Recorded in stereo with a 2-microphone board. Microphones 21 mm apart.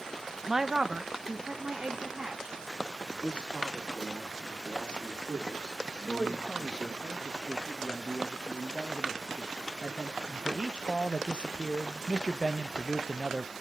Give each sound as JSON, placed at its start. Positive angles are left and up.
{"t": 0.5, "sound": "a woman speaking", "side_deg": -15, "distance_m": 0.6}
{"t": 3.1, "sound": "a man speaking", "side_deg": 70, "distance_m": 1.9}
{"t": 5.9, "sound": "a man speaking", "side_deg": 55, "distance_m": 1.0}
{"t": 10.3, "sound": "a man speaking", "side_deg": -55, "distance_m": 0.7}